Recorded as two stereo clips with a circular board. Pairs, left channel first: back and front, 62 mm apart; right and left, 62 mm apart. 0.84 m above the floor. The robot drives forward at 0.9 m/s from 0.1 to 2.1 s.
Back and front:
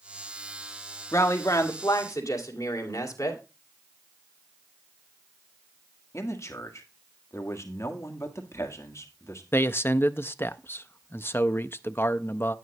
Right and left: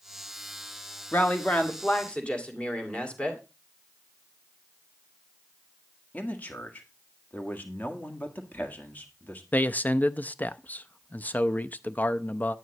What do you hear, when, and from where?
1.1 s a woman speaking: 150° right, 1.4 m; by 3.4 s 160° right, 2 m
6.1 s a man speaking: 150° right, 1.7 m
9.5 s a man speaking: 145° right, 0.5 m